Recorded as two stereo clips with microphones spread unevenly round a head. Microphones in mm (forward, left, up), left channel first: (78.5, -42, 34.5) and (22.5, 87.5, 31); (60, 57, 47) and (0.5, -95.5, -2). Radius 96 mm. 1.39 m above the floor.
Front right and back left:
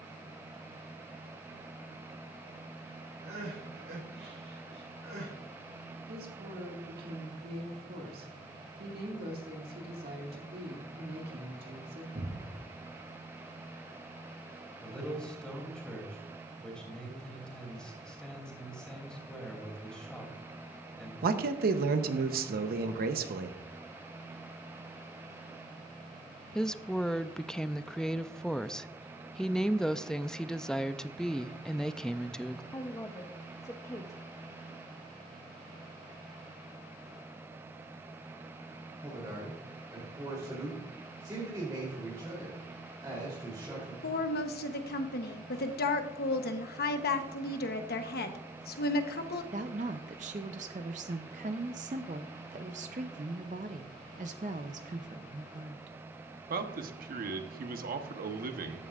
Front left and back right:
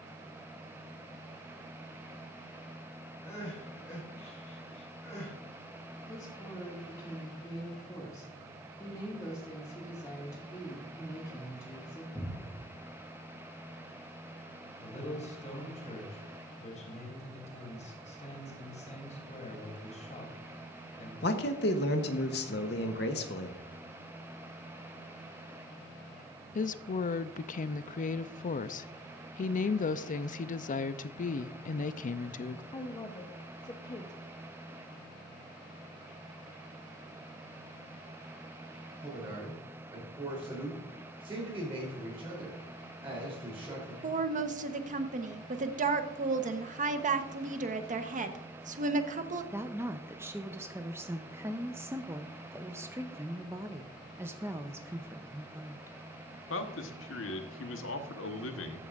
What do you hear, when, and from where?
3.2 s crying: 145° left, 4.5 m
6.1 s a woman speaking: 145° left, 2 m
12.2 s a cupboard door: 150° left, 2.5 m
14.8 s a man speaking: 20° left, 3 m
21.2 s a man speaking: 100° left, 0.9 m
26.6 s a woman speaking: 20° left, 0.5 m
32.7 s a woman speaking: straight ahead, 0.8 m
39.0 s a man speaking: 175° right, 3.5 m
44.0 s a woman speaking: 65° right, 1.0 m
49.5 s a woman speaking: 165° left, 0.5 m
56.5 s a man speaking: 95° left, 1.1 m